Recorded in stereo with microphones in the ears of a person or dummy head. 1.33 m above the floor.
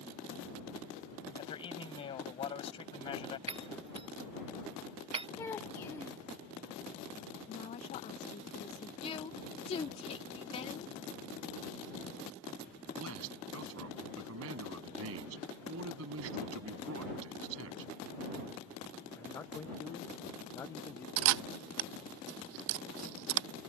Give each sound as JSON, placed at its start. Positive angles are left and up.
{"t": 1.4, "sound": "a man speaking", "side_deg": 25}
{"t": 3.5, "sound": "breaking glass", "side_deg": -30}
{"t": 5.4, "sound": "a child speaking", "side_deg": 20}
{"t": 7.5, "sound": "a woman speaking", "side_deg": 30}
{"t": 9.0, "sound": "a woman speaking", "side_deg": 35}
{"t": 13.0, "sound": "a man speaking", "side_deg": -75}
{"t": 19.2, "sound": "a man speaking", "side_deg": 10}
{"t": 21.2, "sound": "a camera shutter", "side_deg": -55}